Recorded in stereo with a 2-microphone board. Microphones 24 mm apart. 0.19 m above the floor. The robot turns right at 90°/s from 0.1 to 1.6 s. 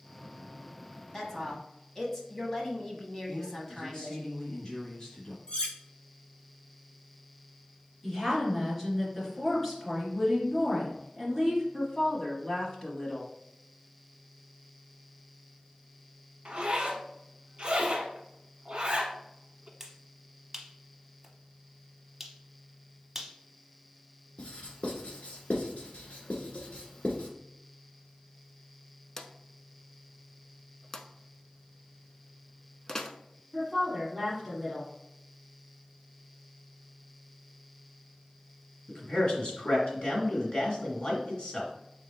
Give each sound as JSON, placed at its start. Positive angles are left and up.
{"t": 1.1, "sound": "a woman speaking", "side_deg": 20, "distance_m": 1.0}
{"t": 3.3, "sound": "a man speaking", "side_deg": 35, "distance_m": 1.4}
{"t": 5.5, "sound": "cutlery clinking", "side_deg": 40, "distance_m": 1.1}
{"t": 8.0, "sound": "a woman speaking", "side_deg": 5, "distance_m": 2.5}
{"t": 11.7, "sound": "a woman speaking", "side_deg": 25, "distance_m": 1.1}
{"t": 16.4, "sound": "a zipper", "side_deg": -50, "distance_m": 1.0}
{"t": 19.8, "sound": "a finger snap", "side_deg": -10, "distance_m": 0.8}
{"t": 24.4, "sound": "writing", "side_deg": 65, "distance_m": 1.4}
{"t": 29.2, "sound": "a drawer", "side_deg": 20, "distance_m": 0.5}
{"t": 33.5, "sound": "a woman speaking", "side_deg": 10, "distance_m": 1.4}
{"t": 38.9, "sound": "a man speaking", "side_deg": 40, "distance_m": 1.7}